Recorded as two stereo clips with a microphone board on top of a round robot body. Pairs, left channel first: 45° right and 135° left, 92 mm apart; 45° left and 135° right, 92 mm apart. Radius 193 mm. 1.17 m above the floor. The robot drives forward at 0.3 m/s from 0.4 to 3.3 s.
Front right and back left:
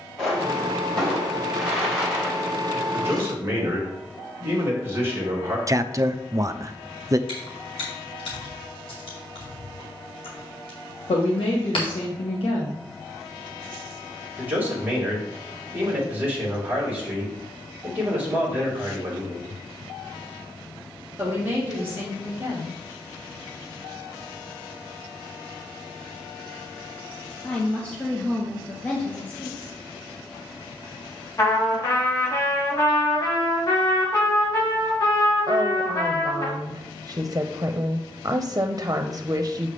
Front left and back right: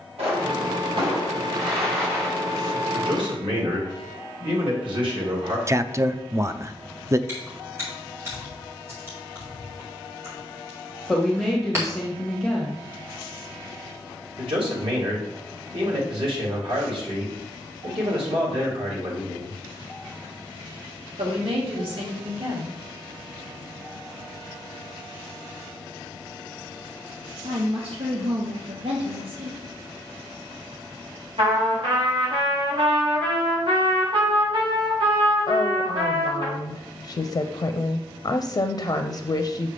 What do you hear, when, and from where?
0.2 s a pop: 130° right, 3 m; by 2.6 s 140° right, 3 m
2.9 s a man speaking: 160° right, 3 m
5.7 s a man speaking: 175° left, 0.7 m
7.3 s chewing: 70° right, 1.8 m
11.1 s a woman speaking: 45° right, 1.5 m
14.4 s a man speaking: 155° right, 3.5 m
21.2 s a woman speaking: 160° right, 2 m
27.4 s a woman speaking: 120° right, 1.2 m
31.4 s a trumpet: 100° right, 1.9 m
35.5 s a woman speaking: 85° left, 0.7 m